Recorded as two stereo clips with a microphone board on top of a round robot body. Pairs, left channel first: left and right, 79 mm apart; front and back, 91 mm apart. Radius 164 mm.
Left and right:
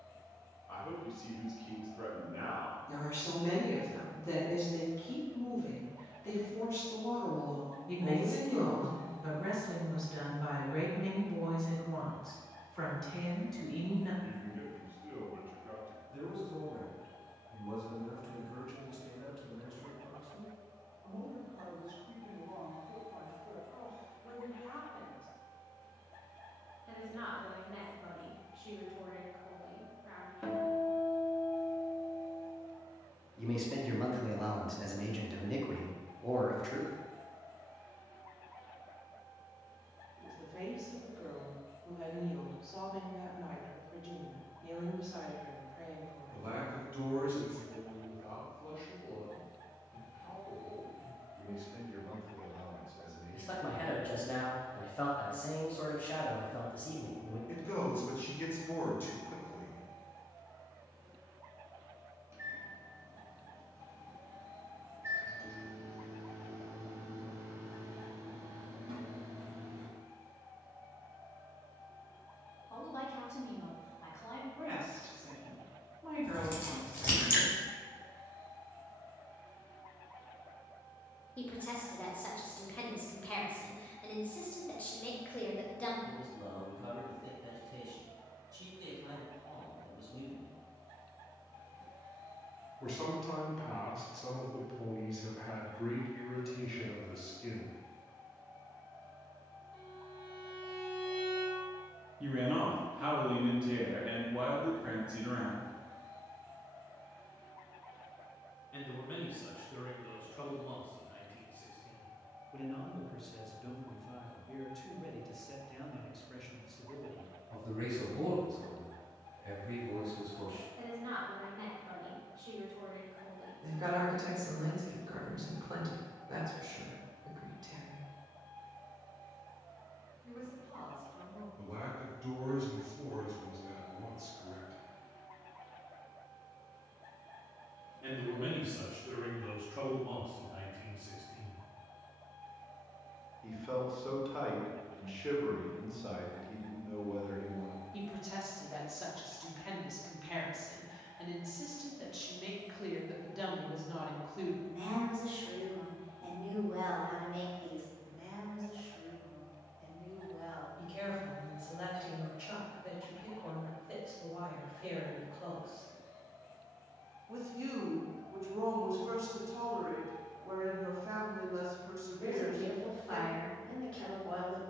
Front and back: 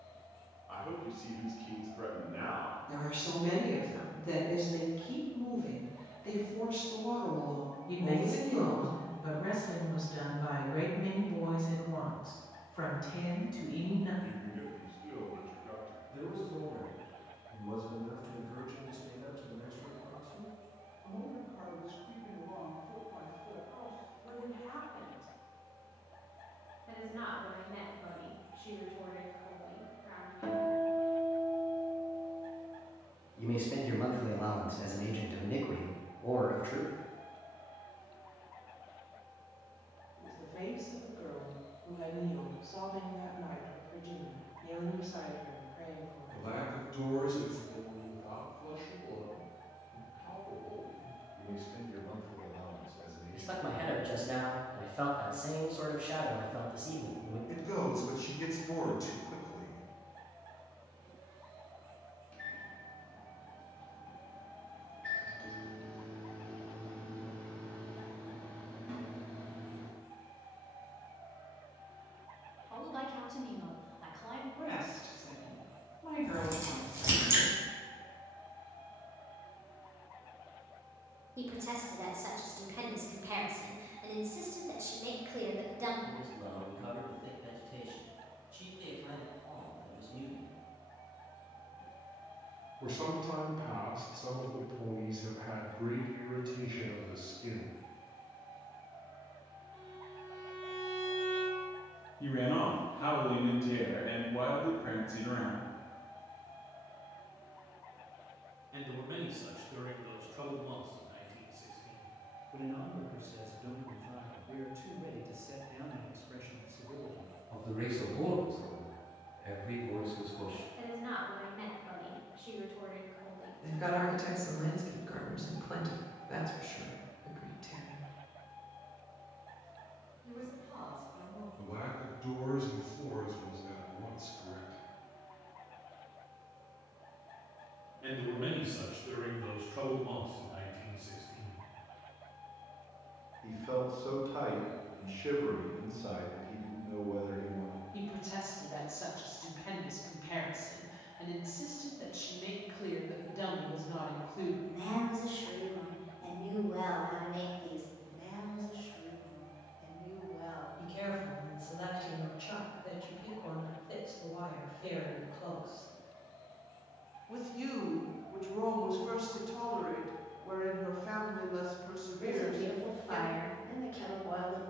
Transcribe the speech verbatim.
I hope you see whose kings threaten now. There are so many of them that as they keep moving, they force the water along, People nice and think, young. but wrestling was done by a great many boys at once, from ten to any number. If you nip them still, but you got to. There was a bell rang. Was it enough to encourage him to stand up to the master of boxing? A motor car was creeping along foot by foot. Oh, what had happened? That is not what I meant, Buddy, she retorted coldly, frowning at him. You may spend your monthly allowance as an agent of iniquity or of truth. It was the face of the girl who had kneeled, sobbing that night with Virginia, kneeling beside her and praying for her. The lack of doors is open without flesh and blood, impalpable. You may spend your monthly allowance as an agent. I stuck my head out just now, and I felt that same sort of shadow I felt this evening. When it goes, but she gets bored too quickly. Followed by Captain Nemo, I climbed. Rest, said he. My girls want sleep. He protested at such a stupendous comparison and insisted that she make clear that the dump. It was low and covered with thick vegetation, chiefly a kind of palm that was new to me. For some time past, some of the ponies have had great irritation of the skin. He ran off, howling in terror and wildly prancing around. And there were many such during those troubled months of nineteen sixteen. When an onlooker says, "Don't revile," we are too ready to set down that expression of civility. Of the race of wolves, however, every voice was hushed. That is not what I meant, Buddy, she retorted coldly. They've got architects and landscape gardeners in plenty, that's for sure, agreed Terry. There was a pause for a moment. The lack of doors and floors was at once corrected. And there were many such during those troubled months of nineteen sixteen. He felt so tight and shivery inside that he didn't know whether he wanted. He protested at such a stupendous comparison and insisted that she make clear that the dummy was not included. The man was a shrewd one and knew well how to make these. The man was a shrewd one and knew well. Be careful in selecting your chuck that you pick one that fits the wire fairly close. With you, which Rome was first to tolerate, wherein her family less perseveres. There's a beautiful fire, and the kettle boiled at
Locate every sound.
0.7 s a man speaking: 70° left, 1.3 m; by 2.8 s 105° right, 1.6 m
2.9 s a woman speaking: 60° left, 1.5 m
7.9 s a woman speaking: 5° left, 1.6 m
14.2 s a man speaking: 120° right, 0.8 m
16.1 s a man speaking: straight behind, 1.8 m
21.0 s a woman speaking: 90° right, 1.1 m
23.7 s a woman speaking: 30° left, 1.2 m
26.9 s a woman speaking: 10° right, 1.2 m
30.4 s a guitar: 5° left, 1.0 m
33.4 s a man speaking: 5° left, 0.9 m
40.2 s a woman speaking: 15° right, 1.6 m
46.3 s a man speaking: 30° right, 1.6 m
47.7 s a man speaking: 30° left, 1.2 m
51.3 s a man speaking: 35° right, 1.5 m
53.3 s a man speaking: 125° left, 1.1 m
57.5 s a man speaking: 35° left, 1.1 m
62.3 s a microwave: 70° right, 0.9 m
68.9 s a snare drum: 100° right, 0.6 m
72.7 s a woman speaking: 85° left, 1.1 m
74.6 s a woman speaking: 30° right, 1.8 m
76.2 s a crack: 145° left, 1.2 m
81.4 s a woman speaking: 150° left, 0.9 m
86.0 s a man speaking: 105° right, 1.8 m
92.8 s a man speaking: 175° left, 1.3 m
99.7 s a violin: 55° right, 1.0 m
102.2 s a man speaking: 20° right, 0.9 m
108.7 s a man speaking: 150° left, 1.1 m
112.5 s a man speaking: 175° left, 0.8 m
117.5 s a man speaking: 110° right, 1.9 m
120.8 s a woman speaking: 105° right, 1.3 m
123.6 s a woman speaking: 85° right, 1.2 m
130.2 s a woman speaking: 155° left, 1.0 m
131.6 s a man speaking: 40° right, 1.3 m
138.0 s a man speaking: 130° right, 1.2 m
143.4 s a man speaking: straight behind, 0.9 m
147.9 s a woman speaking: 10° right, 1.1 m
154.6 s a woman speaking: 25° right, 1.8 m
158.0 s a woman speaking: 10° right, 1.8 m
160.8 s a woman speaking: 15° right, 1.9 m
167.3 s a woman speaking: 95° right, 1.0 m
172.2 s a woman speaking: 30° left, 1.3 m